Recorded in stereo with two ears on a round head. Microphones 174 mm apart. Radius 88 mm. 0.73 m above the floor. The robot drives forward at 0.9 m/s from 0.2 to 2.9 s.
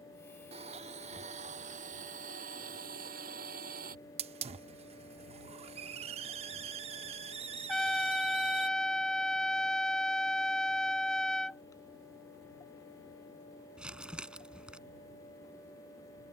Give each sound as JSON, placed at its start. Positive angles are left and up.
{"t": 0.5, "sound": "a blender", "side_deg": -35}
{"t": 4.2, "sound": "a hiss", "side_deg": -35}
{"t": 7.7, "sound": "a trumpet", "side_deg": 5}
{"t": 13.8, "sound": "crumpling", "side_deg": -5}